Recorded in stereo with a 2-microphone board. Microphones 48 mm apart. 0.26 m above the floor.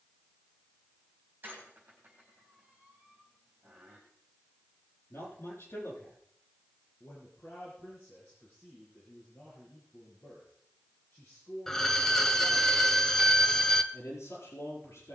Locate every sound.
1.4 s a squeak: 40° right (ahead or behind), 4 m
5.1 s a man speaking: 55° left (ahead or behind), 6 m
7.0 s a man speaking: 35° left (ahead or behind), 3.5 m
11.7 s a violin: 10° left (ahead or behind), 0.9 m
13.9 s a man speaking: 60° left (ahead or behind), 4.5 m